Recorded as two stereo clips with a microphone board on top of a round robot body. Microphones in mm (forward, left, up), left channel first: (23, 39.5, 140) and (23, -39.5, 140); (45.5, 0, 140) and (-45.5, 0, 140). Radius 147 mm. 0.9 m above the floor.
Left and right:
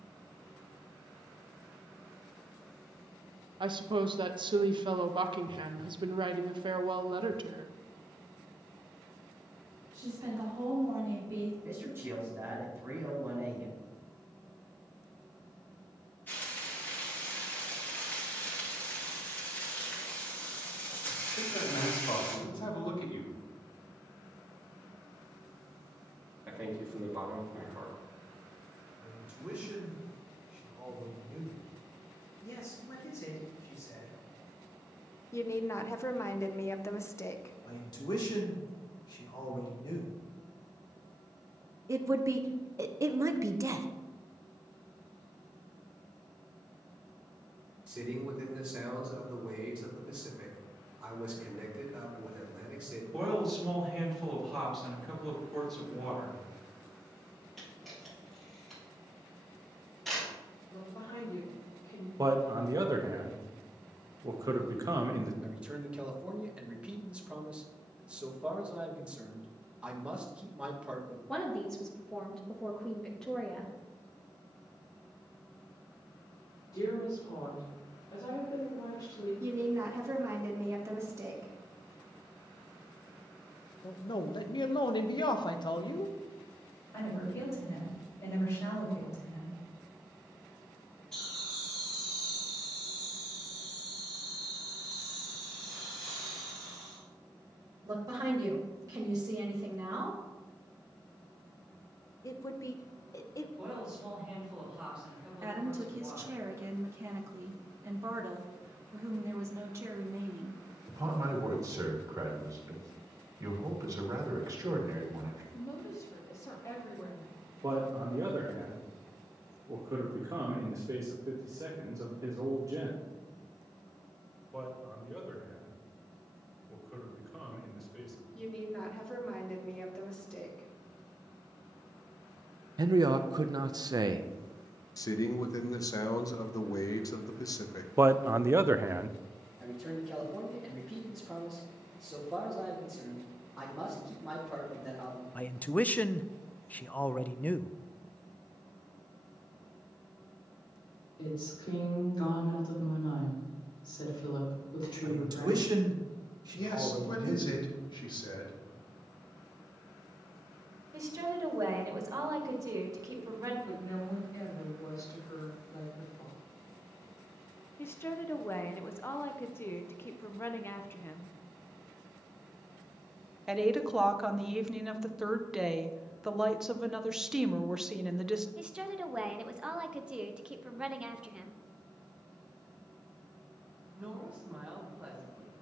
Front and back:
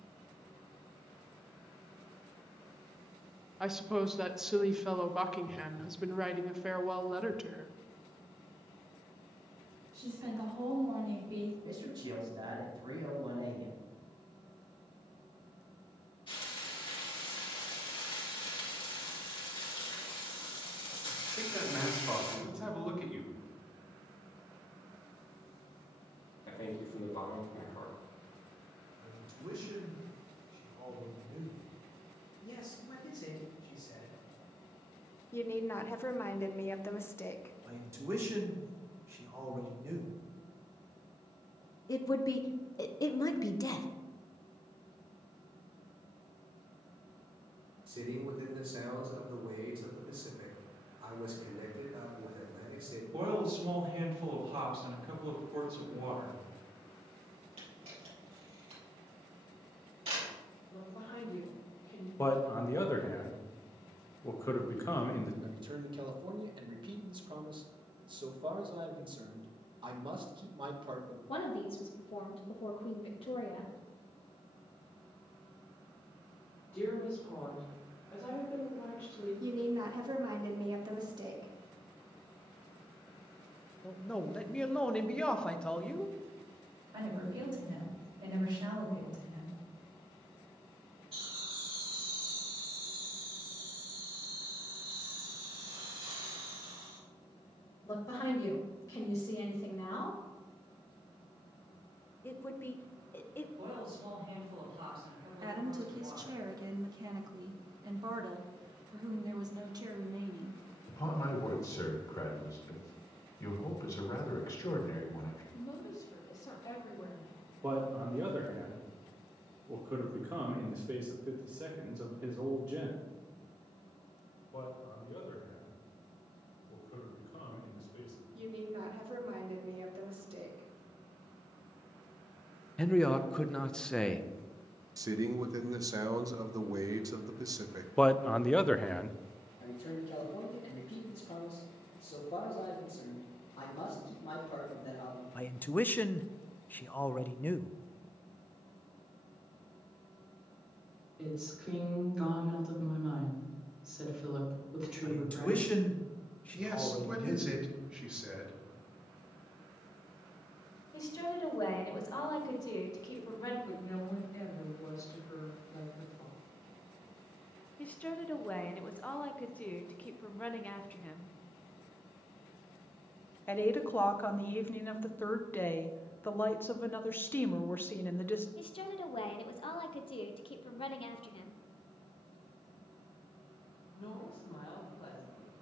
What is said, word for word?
I suppose that silly fellow Buckingham has been writing a farewell letter to her. She spent the whole morning beat. Mister Chills died at three oh one a m Take that mask off and let's have a look at you. I thank you from the bottom of my heart. Her intuition, she already knew. Yes, what is it? She said. You need not have reminded me of the mistake. My intuition, she already knew. It would be, it, it might be death. Sitting within the sounds of the waves of the Pacific, I was connected up with Atlantic City. Boil a small handful of hops in a couple of quarts of water. Look behind you. Can you... But on the other hand, what could have become in the... I returned to California and repeated this promise that so far as I am concerned, I must keep my part of... One of these was performed before Queen Victoria. Dear Miss Pond, as I have been obliged to leave... You need not have reminded me of the mistake. Oh, no, let me alone and be off, I tell you. I never appealed to him, and never shall appeal to him. Look behind you. Can you see anything now? It would be... It, it... Boil a small handful of hops and a Adam took his water. chair again mechanically, and Bartle, for whom there was no chair remaining. Upon my word, sir, cried Elizabeth, your hope is a rather extraordinary one. Motives for this are everywhere. But on the other hand, what could have become in the space of fifty seconds of his old gin? But on the other hand, what could have become in the space of... You need not have reminded me of the mistake. Henriot could not say. Sitting within the sounds of the waves of the Pacific. But on the other hand... I returned to California and repeated this promise. So far as I am concerned, I must keep my part of that album. My intuition, she already knew. It's clean gone out of my mind, said Philip with true regret. Intuition, she yes, what knew. Is it? She said. He strutted away, and it was all I could do to keep from Redwood. No one ever was to her like the fall. He strutted away, and it was all I could do to keep from running after him. At eight o'clock on the evening of the third day, the lights of another steamer were seen in the distance. He strutted away, and it was all I could do to keep from running after him. Nora smiled pleasantly.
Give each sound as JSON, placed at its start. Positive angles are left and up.
{"t": 3.6, "sound": "a woman speaking", "azimuth_deg": -95, "distance_m": 0.6}
{"t": 9.9, "sound": "a woman speaking", "azimuth_deg": -130, "distance_m": 2.5}
{"t": 11.6, "sound": "a man speaking", "azimuth_deg": -150, "distance_m": 4.5}
{"t": 16.3, "sound": "frying", "azimuth_deg": 25, "distance_m": 2.5}
{"t": 21.4, "sound": "a man speaking", "azimuth_deg": 100, "distance_m": 2.5}
{"t": 26.5, "sound": "a man speaking", "azimuth_deg": -20, "distance_m": 1.5}
{"t": 29.0, "sound": "a man speaking", "azimuth_deg": -165, "distance_m": 4.5}
{"t": 32.4, "sound": "a man speaking", "azimuth_deg": 40, "distance_m": 2.5}
{"t": 35.3, "sound": "a woman speaking", "azimuth_deg": 55, "distance_m": 0.9}
{"t": 37.6, "sound": "a man speaking", "azimuth_deg": 120, "distance_m": 2.5}
{"t": 41.9, "sound": "a woman speaking", "azimuth_deg": -45, "distance_m": 0.9}
{"t": 47.9, "sound": "a man speaking", "azimuth_deg": -160, "distance_m": 4.0}
{"t": 53.1, "sound": "a man speaking", "azimuth_deg": 180, "distance_m": 4.0}
{"t": 57.6, "sound": "a camera shutter", "azimuth_deg": 175, "distance_m": 4.5}
{"t": 60.7, "sound": "a woman speaking", "azimuth_deg": 45, "distance_m": 3.5}
{"t": 62.2, "sound": "a man speaking", "azimuth_deg": -55, "distance_m": 1.3}
{"t": 65.4, "sound": "a man speaking", "azimuth_deg": -165, "distance_m": 1.6}
{"t": 71.3, "sound": "a woman speaking", "azimuth_deg": 10, "distance_m": 1.1}
{"t": 76.7, "sound": "a woman speaking", "azimuth_deg": 70, "distance_m": 3.5}
{"t": 79.4, "sound": "a woman speaking", "azimuth_deg": -140, "distance_m": 2.0}
{"t": 83.8, "sound": "a woman speaking", "azimuth_deg": 80, "distance_m": 0.9}
{"t": 86.9, "sound": "a woman speaking", "azimuth_deg": 145, "distance_m": 4.5}
{"t": 91.1, "sound": "laughter", "azimuth_deg": 175, "distance_m": 4.0}
{"t": 97.8, "sound": "a woman speaking", "azimuth_deg": -50, "distance_m": 1.9}
{"t": 102.2, "sound": "a woman speaking", "azimuth_deg": 60, "distance_m": 1.1}
{"t": 103.6, "sound": "a man speaking", "azimuth_deg": -165, "distance_m": 4.0}
{"t": 105.4, "sound": "a woman speaking", "azimuth_deg": -140, "distance_m": 1.6}
{"t": 110.9, "sound": "a man speaking", "azimuth_deg": -45, "distance_m": 1.9}
{"t": 115.5, "sound": "a woman speaking", "azimuth_deg": 45, "distance_m": 3.0}
{"t": 117.6, "sound": "a man speaking", "azimuth_deg": -135, "distance_m": 1.8}
{"t": 124.5, "sound": "a man speaking", "azimuth_deg": 0, "distance_m": 3.0}
{"t": 128.3, "sound": "a woman speaking", "azimuth_deg": 170, "distance_m": 2.0}
{"t": 132.8, "sound": "a man speaking", "azimuth_deg": -80, "distance_m": 0.6}
{"t": 135.0, "sound": "a man speaking", "azimuth_deg": 130, "distance_m": 0.7}
{"t": 138.0, "sound": "a man speaking", "azimuth_deg": -70, "distance_m": 0.6}
{"t": 139.6, "sound": "a man speaking", "azimuth_deg": -5, "distance_m": 1.8}
{"t": 145.3, "sound": "a man speaking", "azimuth_deg": 45, "distance_m": 0.5}
{"t": 151.2, "sound": "a woman speaking", "azimuth_deg": 100, "distance_m": 4.0}
{"t": 155.0, "sound": "a man speaking", "azimuth_deg": -70, "distance_m": 1.6}
{"t": 156.5, "sound": "a man speaking", "azimuth_deg": 100, "distance_m": 2.0}
{"t": 160.9, "sound": "a woman speaking", "azimuth_deg": -45, "distance_m": 1.9}
{"t": 163.7, "sound": "a woman speaking", "azimuth_deg": 55, "distance_m": 4.0}
{"t": 167.8, "sound": "a woman speaking", "azimuth_deg": 60, "distance_m": 0.8}
{"t": 173.5, "sound": "a woman speaking", "azimuth_deg": -15, "distance_m": 0.8}
{"t": 178.6, "sound": "a woman speaking", "azimuth_deg": -10, "distance_m": 1.0}
{"t": 183.9, "sound": "a woman speaking", "azimuth_deg": -20, "distance_m": 1.6}